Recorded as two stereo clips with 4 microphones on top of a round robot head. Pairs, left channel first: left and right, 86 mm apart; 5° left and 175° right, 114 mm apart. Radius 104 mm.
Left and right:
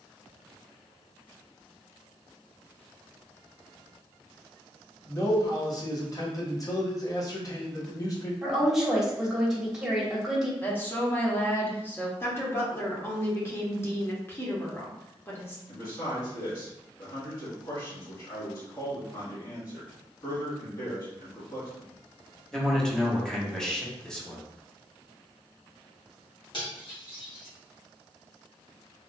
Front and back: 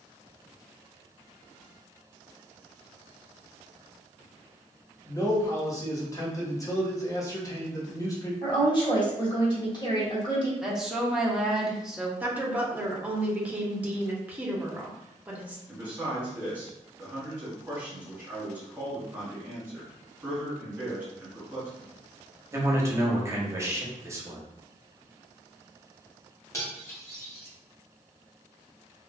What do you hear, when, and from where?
5.1 s a man speaking: 55° left, 1.3 m
8.4 s a woman speaking: 10° right, 1.5 m
10.6 s a woman speaking: 105° left, 1.0 m
12.2 s a woman speaking: 120° left, 1.0 m
15.7 s a man speaking: 115° left, 1.9 m
22.5 s a man speaking: 165° left, 1.1 m
26.5 s cutlery clinking: 65° left, 1.9 m